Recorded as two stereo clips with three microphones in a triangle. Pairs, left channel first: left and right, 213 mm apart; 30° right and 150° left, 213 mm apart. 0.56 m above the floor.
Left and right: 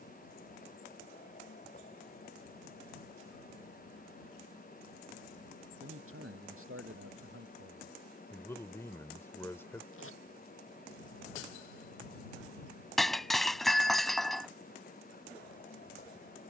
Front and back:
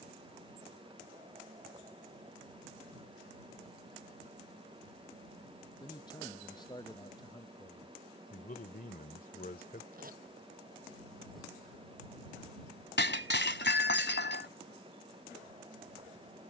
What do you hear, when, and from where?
5.8 s a man speaking: 100° right
8.3 s a man speaking: 10° left
9.9 s tape being pulled: 105° left
13.0 s breaking glass: straight ahead